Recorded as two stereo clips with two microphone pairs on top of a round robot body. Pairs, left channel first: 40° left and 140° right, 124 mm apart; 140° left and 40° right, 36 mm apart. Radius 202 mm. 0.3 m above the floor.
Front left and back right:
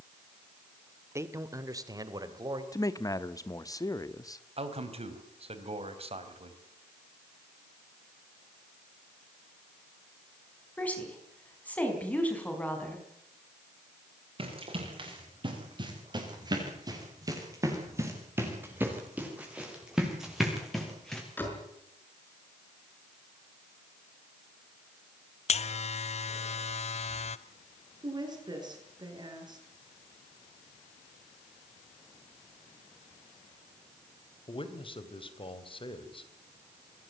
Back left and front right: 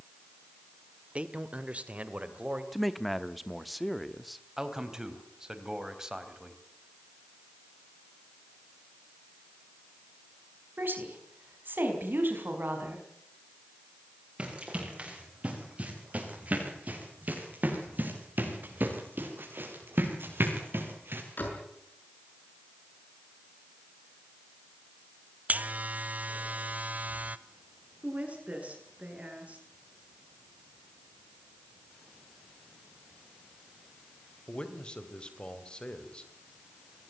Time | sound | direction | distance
1.1 | a man speaking | 75° right | 1.9 m
2.7 | a man speaking | 45° left | 1.3 m
4.6 | a man speaking | 110° right | 3.5 m
10.8 | a woman speaking | 40° right | 5 m
14.4 | running footsteps | 95° right | 8.5 m
21.4 | a door slam | 115° left | 6 m
25.5 | a buzzer | 5° left | 0.6 m
28.0 | a woman speaking | 85° right | 7.5 m
34.5 | a man speaking | 80° left | 3 m